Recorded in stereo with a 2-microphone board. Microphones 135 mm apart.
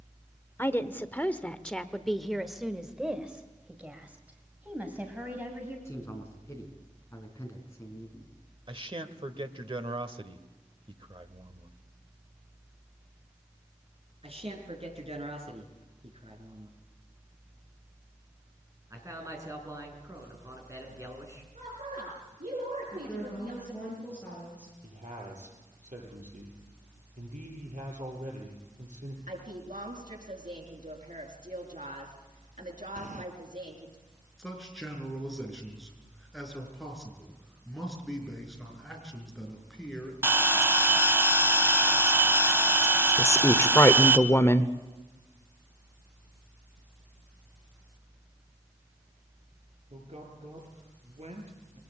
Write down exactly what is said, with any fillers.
I didn't suppose that chap would be here as soon as this, he gasped. He must have hurried over here. It seems almost a pity how they couldn't have the same evening. I shan't forget your generosity, he cried warmly. I shan't forget your generosity, he cried warmly. I found myself lying prone upon a bed of yellowish. You are cleaner than that mournful silence. He has, said Lucy. Indeed, he has already, and since... I feed long strips of zinc into a pair of steel jaws, and the jaws like the zinc. Such generalizations as are possible must be based on actions that appear... The speech frightened the woman. Well, God, God went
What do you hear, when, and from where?
0.6 s a woman speaking: 15° left (ahead or behind), 1.1 m; by 5.8 s 15° right (ahead or behind), 2.5 m
5.8 s a man speaking: 20° left (ahead or behind), 4.5 m
8.7 s a man speaking: 40° right (ahead or behind), 1.4 m
14.2 s a man speaking: 45° right (ahead or behind), 5 m
18.9 s a man speaking: 25° right (ahead or behind), 5.5 m
21.6 s a woman speaking: 60° right (ahead or behind), 6.5 m
22.9 s a woman speaking: 15° left (ahead or behind), 8 m
24.8 s a man speaking: 65° right (ahead or behind), 9 m
29.3 s a woman speaking: 70° right (ahead or behind), 5 m
33.0 s a sliding door: 75° right (ahead or behind), 1.5 m
34.4 s a man speaking: 5° left (ahead or behind), 5.5 m
40.2 s a bell: 20° right (ahead or behind), 0.8 m
43.2 s a woman speaking: 20° left (ahead or behind), 0.9 m
49.9 s a man speaking: 50° right (ahead or behind), 6 m